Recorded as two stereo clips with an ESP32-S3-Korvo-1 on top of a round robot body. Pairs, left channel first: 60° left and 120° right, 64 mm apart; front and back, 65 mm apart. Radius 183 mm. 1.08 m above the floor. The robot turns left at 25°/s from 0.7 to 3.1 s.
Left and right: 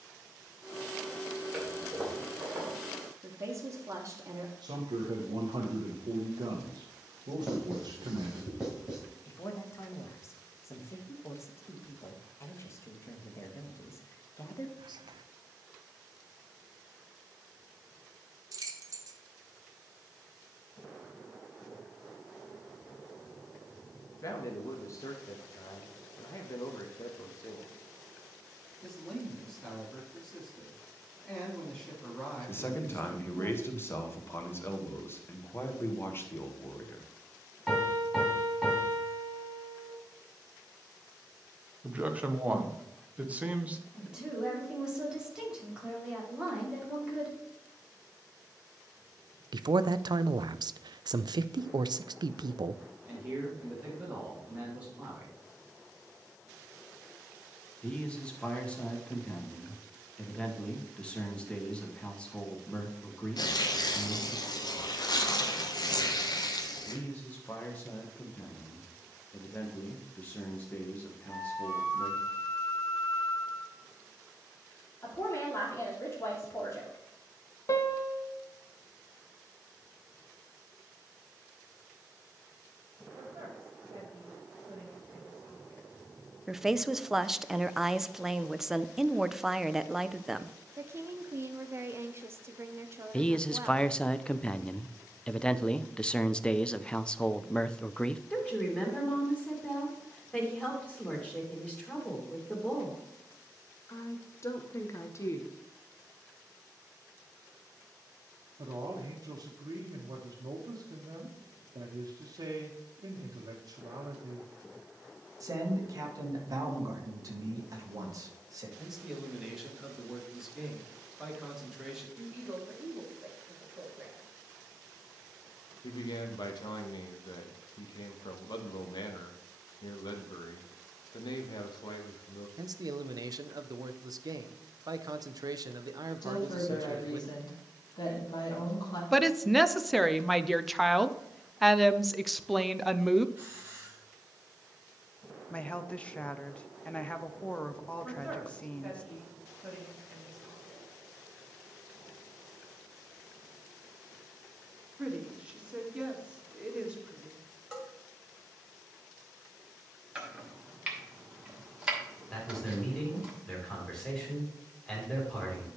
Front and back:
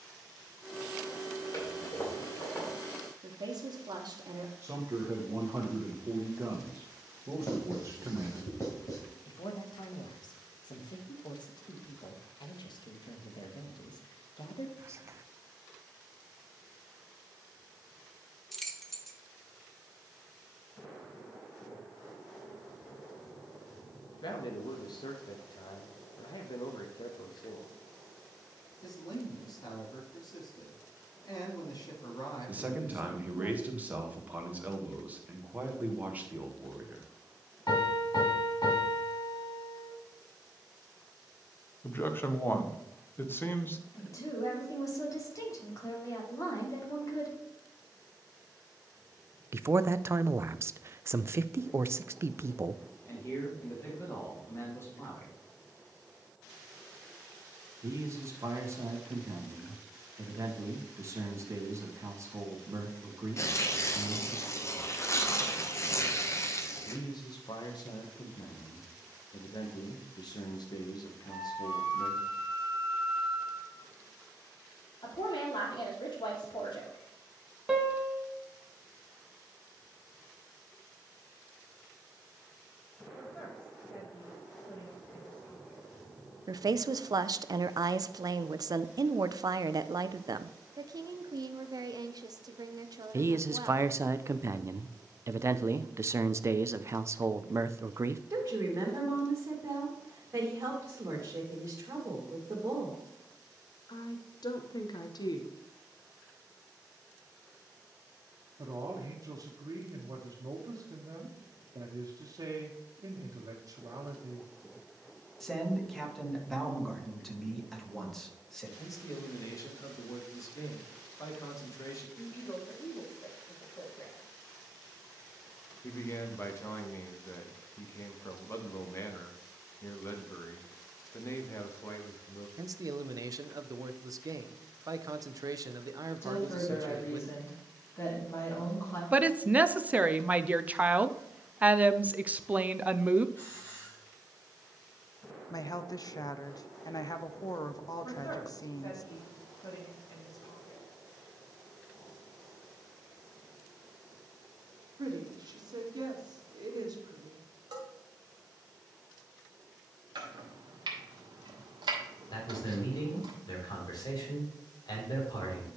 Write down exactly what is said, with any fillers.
Her face was flushed and her... Sumter had one hundred forty guns, most of which commanded. Before that time elapsed, some fifty or sixty people, anxious to return to their villages, gathered... Drowned in the wilderness search at the time, and I have been over it carefully since. His lameness, however, persisted, and when the ship arrived... The second time he raised himself upon his elbows and quietly watched the old warrior. Objection one. It seems... Two, everything was so distinct and clearly outlined that one could... Before that time elapsed, some fifty or sixty people... And here, in the thick of it all, a man was plowing. He is his fireside companion, evidently discerns days of household mirth or grief. He is his fireside companion, evidently discerns days of household mirth. A poor man laughing at his rich wife's poor joke. Her face was flushed, and her eyes flamed with some inward fire that lighted them. The king and queen were very anxious to bring their children. He is his well. fireside companion, evidently discerns days of household mirth or grief. Don't you remember, Mama, said Belle, that he helped his lordship in his trouble with the bull? I don't think I did. But all angels agree in what is noblest in them, that is to say, in intellectuality. Send Captain Baumgarten to me at once, said he. Hence the elimination of the worthless game by concentration. Evil for evil's sake was the program. He began by telling me that he came from Ludlow Manor, near Ledbury. The name has slightly familiar. Hence the elimination of the worthless game by concentration of the iron part was associated with it. That my own class. But it's necessary, my dear child, Adams explained unmoved. My health is shattered, and I have a horror of all tragic scenes. Pretty, she said yes, it is pretty. That was their meeting, their conversation, and their parting.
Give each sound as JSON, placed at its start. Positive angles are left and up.
{"t": 1.5, "sound": "a toilet flushing", "azimuth_deg": -40, "distance_m": 3.0}
{"t": 3.2, "sound": "a woman speaking", "azimuth_deg": -170, "distance_m": 1.6}
{"t": 4.6, "sound": "a man speaking", "azimuth_deg": -120, "distance_m": 1.2}
{"t": 7.4, "sound": "writing", "azimuth_deg": -40, "distance_m": 1.8}
{"t": 9.2, "sound": "a man speaking", "azimuth_deg": 5, "distance_m": 1.4}
{"t": 14.8, "sound": "whispering", "azimuth_deg": -130, "distance_m": 0.6}
{"t": 18.5, "sound": "keys jangling", "azimuth_deg": -85, "distance_m": 1.1}
{"t": 24.1, "sound": "a man speaking", "azimuth_deg": 15, "distance_m": 1.1}
{"t": 28.8, "sound": "a man speaking", "azimuth_deg": -20, "distance_m": 4.0}
{"t": 32.5, "sound": "a man speaking", "azimuth_deg": 115, "distance_m": 1.6}
{"t": 37.7, "sound": "a piano", "azimuth_deg": -30, "distance_m": 2.0}
{"t": 41.8, "sound": "a man speaking", "azimuth_deg": -55, "distance_m": 1.3}
{"t": 43.9, "sound": "a woman speaking", "azimuth_deg": -40, "distance_m": 3.0}
{"t": 49.5, "sound": "a man speaking", "azimuth_deg": -125, "distance_m": 0.6}
{"t": 53.0, "sound": "a man speaking", "azimuth_deg": -55, "distance_m": 2.5}
{"t": 57.8, "sound": "a man speaking", "azimuth_deg": 135, "distance_m": 1.9}
{"t": 63.4, "sound": "tearing paper", "azimuth_deg": 45, "distance_m": 1.3}
{"t": 66.8, "sound": "a man speaking", "azimuth_deg": -10, "distance_m": 1.3}
{"t": 71.3, "sound": "a flute", "azimuth_deg": 100, "distance_m": 1.3}
{"t": 75.0, "sound": "a woman speaking", "azimuth_deg": 0, "distance_m": 2.5}
{"t": 77.7, "sound": "a piano", "azimuth_deg": 100, "distance_m": 0.7}
{"t": 83.2, "sound": "a woman speaking", "azimuth_deg": -75, "distance_m": 4.5}
{"t": 86.5, "sound": "a woman speaking", "azimuth_deg": 155, "distance_m": 0.6}
{"t": 90.8, "sound": "a woman speaking", "azimuth_deg": -170, "distance_m": 0.9}
{"t": 93.1, "sound": "a man speaking", "azimuth_deg": 135, "distance_m": 0.6}
{"t": 98.3, "sound": "a woman speaking", "azimuth_deg": 135, "distance_m": 2.5}
{"t": 103.9, "sound": "a woman speaking", "azimuth_deg": 15, "distance_m": 0.9}
{"t": 108.6, "sound": "a man speaking", "azimuth_deg": -140, "distance_m": 1.5}
{"t": 115.4, "sound": "a man speaking", "azimuth_deg": -85, "distance_m": 2.5}
{"t": 118.8, "sound": "a man speaking", "azimuth_deg": -40, "distance_m": 2.5}
{"t": 122.2, "sound": "a woman speaking", "azimuth_deg": -60, "distance_m": 3.0}
{"t": 125.8, "sound": "a man speaking", "azimuth_deg": 55, "distance_m": 1.2}
{"t": 132.6, "sound": "a man speaking", "azimuth_deg": -145, "distance_m": 0.9}
{"t": 136.2, "sound": "a woman speaking", "azimuth_deg": 55, "distance_m": 2.5}
{"t": 139.1, "sound": "a woman speaking", "azimuth_deg": 150, "distance_m": 0.7}
{"t": 143.4, "sound": "a hiss", "azimuth_deg": -60, "distance_m": 3.0}
{"t": 145.5, "sound": "a woman speaking", "azimuth_deg": -10, "distance_m": 0.9}
{"t": 148.0, "sound": "a woman speaking", "azimuth_deg": -35, "distance_m": 3.5}
{"t": 155.0, "sound": "a woman speaking", "azimuth_deg": 165, "distance_m": 1.9}
{"t": 157.7, "sound": "a bell", "azimuth_deg": 155, "distance_m": 1.9}
{"t": 160.2, "sound": "chopping", "azimuth_deg": 160, "distance_m": 1.4}
{"t": 162.3, "sound": "a man speaking", "azimuth_deg": -20, "distance_m": 3.5}